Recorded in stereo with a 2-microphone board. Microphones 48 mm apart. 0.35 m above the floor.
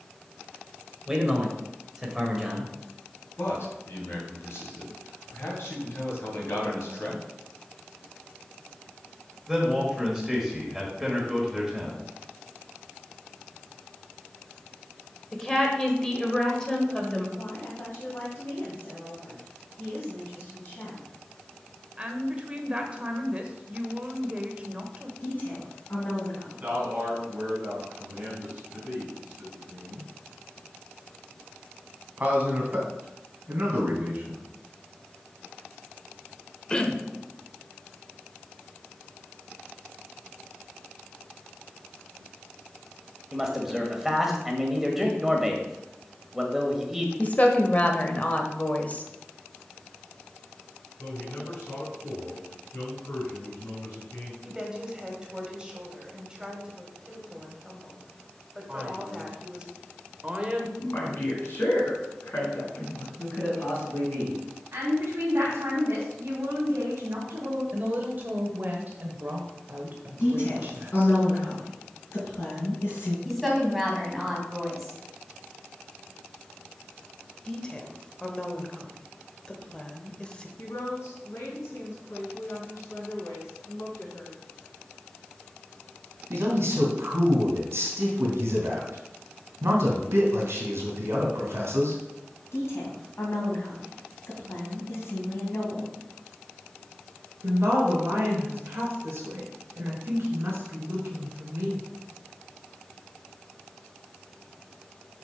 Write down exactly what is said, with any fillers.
Wait a moment, said Farmer John. But, the American persisted, perhaps you can tell us how they got on his track? Then Walter and Stacy had Fenner go to their tent. The cat is the erratum of the... Why, I thought you'd like to meet him, said Walter. He is an interesting chap. And between that time and this, you will engage not of detail. Oh, no, no. Thou art where thou commandest to be, said the king. Cause and effect. Another relation. He must observe a fast, and may neither drink nor bathe. What little he eat... He spoke in rather an odd voice. Though he never saw it before, young Persian was known as a king. He bent his head toward his shoulder and tried to look pitiful and humble. But for all that, he was... I am, my dear sir, cried Captain. Who could it possibly be? And between that time and this, you will engage not to hold... And the little toad went and brought out a detail. Oh, no, no. The plan is seen. He spoke in rather an odd voice. Detail or melancholy. The plan is seen. He rose, laid his hands playfully on her slender waist, and looked at her. He's always so cool and stiff when he's about. Not a bit like she is with the other professors. Detail or melancholy. The plan is seemly and noble. And now the lion has passed this way, and I think he must be looking for me.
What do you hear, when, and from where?
1.1 s a man speaking: 10° right (ahead or behind), 1.6 m
3.4 s a man speaking: 60° left (ahead or behind), 3 m
9.5 s a man speaking: centre (ahead or behind), 1.8 m
15.3 s a woman speaking: 15° left (ahead or behind), 1.6 m
17.4 s a woman speaking: 50° left (ahead or behind), 2.5 m
22.0 s a woman speaking: 25° right (ahead or behind), 1.2 m
25.2 s a woman speaking: 40° left (ahead or behind), 4 m
26.6 s a man speaking: 30° right (ahead or behind), 4 m
32.2 s a man speaking: 30° right (ahead or behind), 2.5 m
36.7 s throat clearing: 20° left (ahead or behind), 0.7 m
43.3 s a man speaking: 5° right (ahead or behind), 1.5 m
47.2 s a woman speaking: 35° left (ahead or behind), 1.1 m
51.0 s a man speaking: 70° left (ahead or behind), 4 m
54.4 s a woman speaking: 15° right (ahead or behind), 1.8 m
58.7 s a man speaking: 25° right (ahead or behind), 1.3 m
60.8 s a man speaking: 55° left (ahead or behind), 3 m
63.2 s a man speaking: 55° left (ahead or behind), 4 m
64.7 s a woman speaking: 60° right (ahead or behind), 2.5 m
67.7 s a woman speaking: 40° right (ahead or behind), 1.2 m
70.2 s a woman speaking: 60° left (ahead or behind), 4 m
73.2 s a woman speaking: centre (ahead or behind), 2.5 m
77.4 s a woman speaking: 20° left (ahead or behind), 1.2 m
80.6 s a woman speaking: 70° left (ahead or behind), 3 m
86.3 s a man speaking: 65° right (ahead or behind), 3 m
92.5 s a woman speaking: 65° left (ahead or behind), 3 m
97.4 s a woman speaking: 50° right (ahead or behind), 3.5 m